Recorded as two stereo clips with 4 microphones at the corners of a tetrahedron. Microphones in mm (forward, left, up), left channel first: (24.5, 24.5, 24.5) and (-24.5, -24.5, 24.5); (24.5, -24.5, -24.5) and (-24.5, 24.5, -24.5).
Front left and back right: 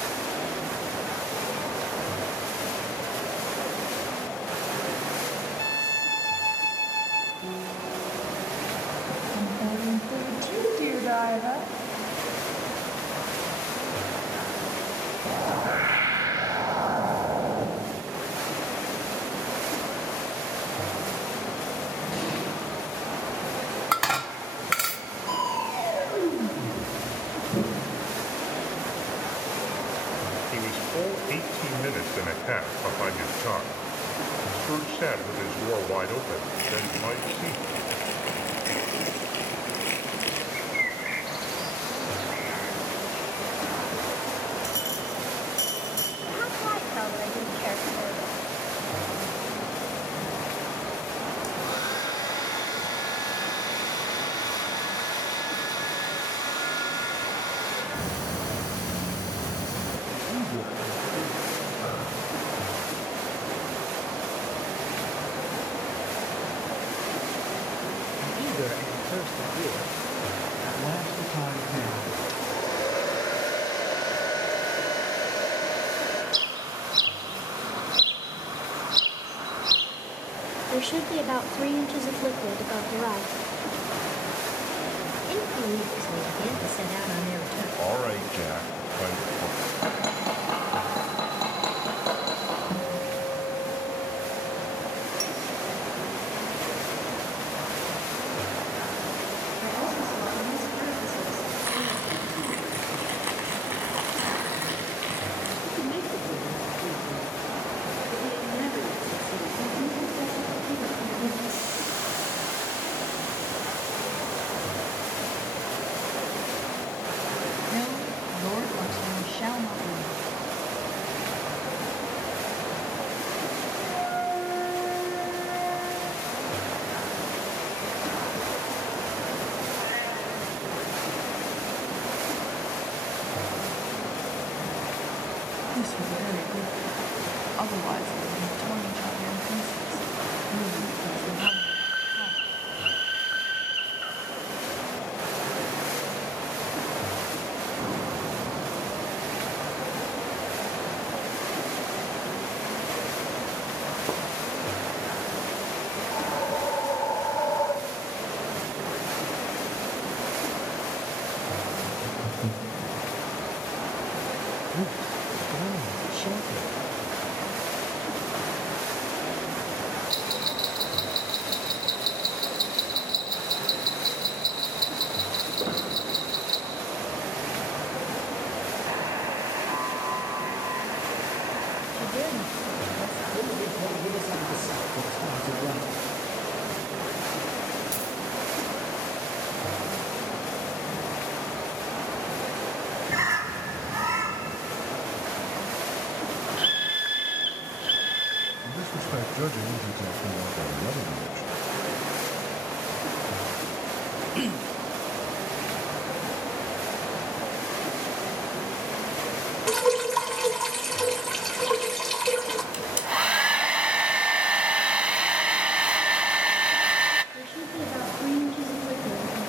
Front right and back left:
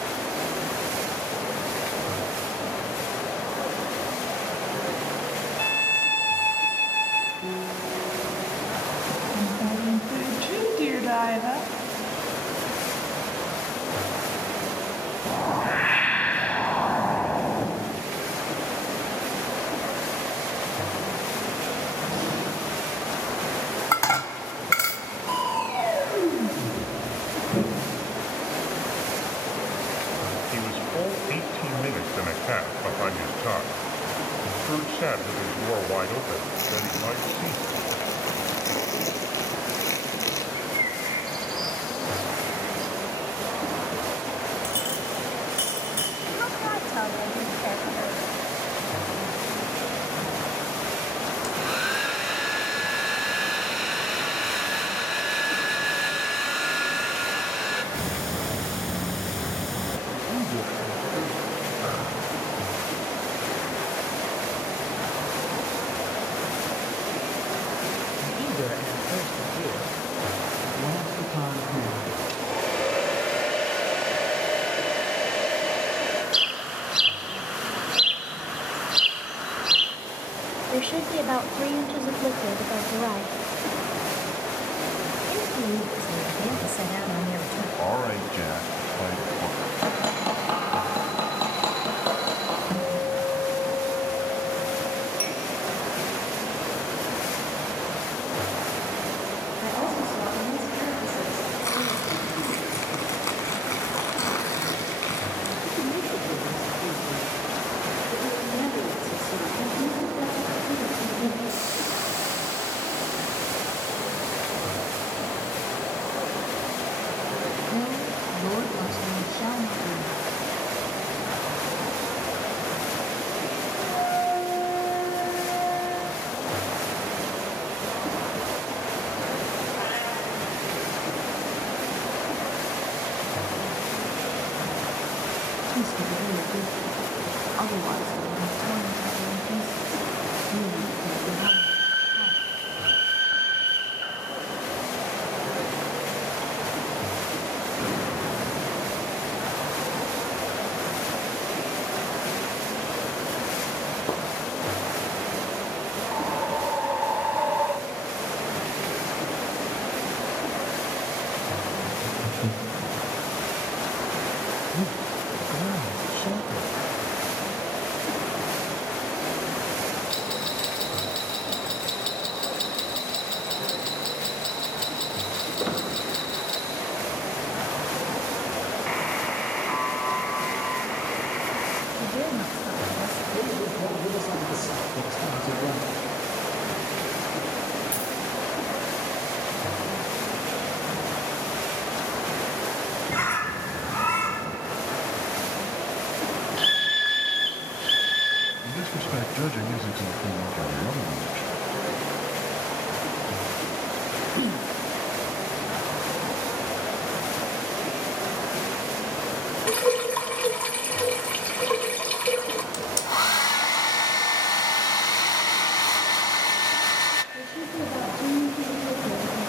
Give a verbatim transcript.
Diver. He was full eighteen minutes in a cab behind his car. Kurt sat with his door wide open, then light ceased. There should be about three inches of liquid above the right. All right, Jack. Fight it. I also saw these surfaces. You can make the business easy. But you never succeed. No, Lord Armstrong shall not be. This was very good. Otherwise, they would have torn each other in pieces. Really, because they had judging is exactly like every other match. There should be about three inches of liquid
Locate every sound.
5.6 s a violin: 10° left, 1.0 m
7.4 s a piano: 70° left, 1.3 m
9.1 s a woman speaking: 160° right, 2 m
15.2 s a whoosh: 110° right, 0.7 m
22.1 s an explosion: 135° left, 6.5 m
23.9 s dishes clattering: 45° right, 1.0 m
25.3 s crushing: 15° left, 4.5 m
30.5 s a man speaking: 15° right, 1.5 m
36.6 s tearing paper: 10° right, 1.3 m
40.5 s a bird: 140° left, 2 m
44.6 s a clink: 85° left, 3 m
46.2 s a woman speaking: 20° right, 1.5 m
51.4 s a hair dryer: 50° left, 2.5 m
57.9 s ticking: 40° left, 1.7 m
60.1 s a man speaking: 165° right, 3.5 m
61.8 s breathing: 80° left, 5 m
68.2 s a man speaking: 95° right, 1.0 m
70.6 s a man speaking: 120° left, 2 m
72.3 s a hair dryer: 30° left, 5.5 m
76.3 s a bird: 145° right, 0.8 m
80.7 s a woman speaking: 140° left, 0.9 m
85.3 s a woman speaking: 70° right, 1.6 m
87.8 s a man speaking: 20° right, 1.5 m
89.6 s hammering: 165° right, 8.5 m
92.7 s a guitar: 50° left, 3 m
95.2 s a clink: 165° right, 1.8 m
99.6 s a woman speaking: 175° right, 6.5 m
101.6 s tearing paper: 80° right, 3 m
105.7 s a woman speaking: 20° right, 5 m
109.6 s a woman speaking: 100° right, 5.5 m
111.5 s a hiss: 175° left, 7.5 m
117.7 s a woman speaking: 35° right, 2 m
123.8 s a flute: 35° right, 4 m
129.7 s a cat meowing: 100° right, 1.2 m
135.8 s a woman speaking: 135° left, 2 m
141.4 s a scream: 155° left, 1.7 m
147.8 s an explosion: 160° right, 3 m
154.1 s a splash: 60° right, 3.5 m
156.1 s a whoosh: 75° left, 0.8 m
161.8 s laughter: 140° left, 3.5 m
164.7 s a man speaking: 70° right, 0.9 m
170.1 s a bell: 125° right, 2.0 m
175.6 s a squeak: 145° right, 6 m
178.9 s a buzzer: 120° right, 1.6 m
181.9 s a woman speaking: 170° left, 1.6 m
183.3 s a man speaking: 75° right, 7 m
187.9 s a dropped coin: 110° right, 10 m
193.1 s a bird: 95° right, 1.7 m
196.6 s a scream: 120° right, 1.5 m
198.6 s a man speaking: 110° right, 1.5 m
204.3 s throat clearing: 135° left, 1.2 m
209.7 s dripping: 30° right, 1.1 m
212.7 s a hair dryer: 60° right, 0.5 m
217.3 s a woman speaking: 55° right, 4.5 m